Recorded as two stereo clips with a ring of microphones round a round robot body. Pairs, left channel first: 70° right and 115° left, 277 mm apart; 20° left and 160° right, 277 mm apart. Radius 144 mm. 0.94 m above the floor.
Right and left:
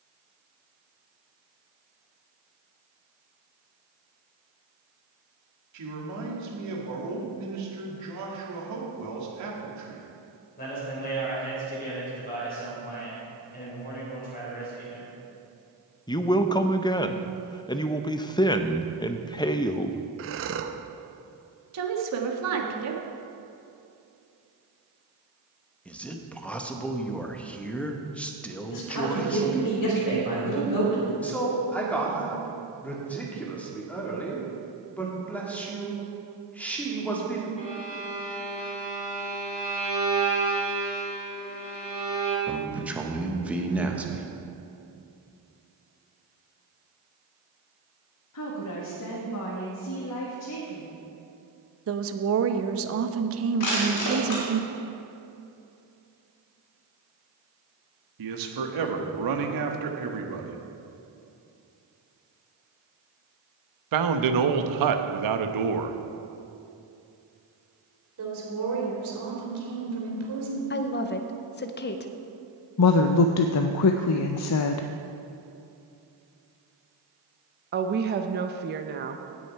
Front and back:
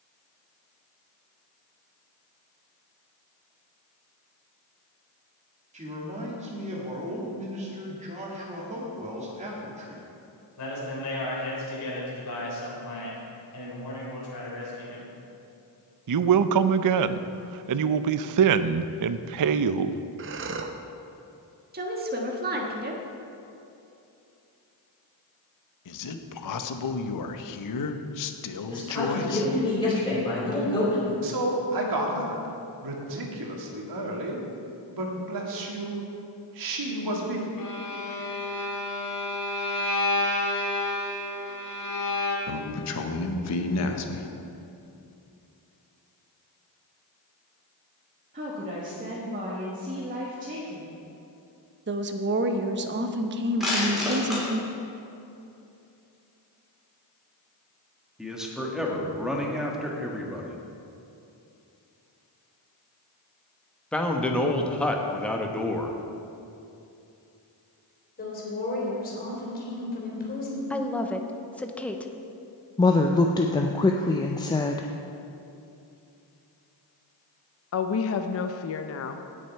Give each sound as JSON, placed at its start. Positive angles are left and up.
{"t": 5.7, "sound": "a man speaking", "azimuth_deg": 135, "distance_m": 2.5}
{"t": 10.6, "sound": "a man speaking", "azimuth_deg": -5, "distance_m": 3.5}
{"t": 16.1, "sound": "a man speaking", "azimuth_deg": -145, "distance_m": 0.5}
{"t": 20.2, "sound": "breathing", "azimuth_deg": 155, "distance_m": 0.7}
{"t": 21.7, "sound": "a woman speaking", "azimuth_deg": 145, "distance_m": 1.5}
{"t": 25.9, "sound": "a man speaking", "azimuth_deg": 20, "distance_m": 0.9}
{"t": 28.7, "sound": "a man speaking", "azimuth_deg": -50, "distance_m": 4.5}
{"t": 31.2, "sound": "a man speaking", "azimuth_deg": -150, "distance_m": 1.8}
{"t": 37.6, "sound": "a violin", "azimuth_deg": 0, "distance_m": 2.5}
{"t": 42.5, "sound": "a man speaking", "azimuth_deg": 30, "distance_m": 1.2}
{"t": 48.3, "sound": "a woman speaking", "azimuth_deg": -95, "distance_m": 1.5}
{"t": 51.9, "sound": "a woman speaking", "azimuth_deg": 150, "distance_m": 0.8}
{"t": 53.6, "sound": "crushing", "azimuth_deg": -70, "distance_m": 3.5}
{"t": 58.2, "sound": "a man speaking", "azimuth_deg": 115, "distance_m": 1.4}
{"t": 63.9, "sound": "a man speaking", "azimuth_deg": 110, "distance_m": 1.0}
{"t": 68.2, "sound": "a woman speaking", "azimuth_deg": 80, "distance_m": 3.0}
{"t": 70.7, "sound": "a woman speaking", "azimuth_deg": -60, "distance_m": 0.8}
{"t": 72.8, "sound": "a woman speaking", "azimuth_deg": -50, "distance_m": 0.5}
{"t": 77.7, "sound": "a woman speaking", "azimuth_deg": 60, "distance_m": 0.7}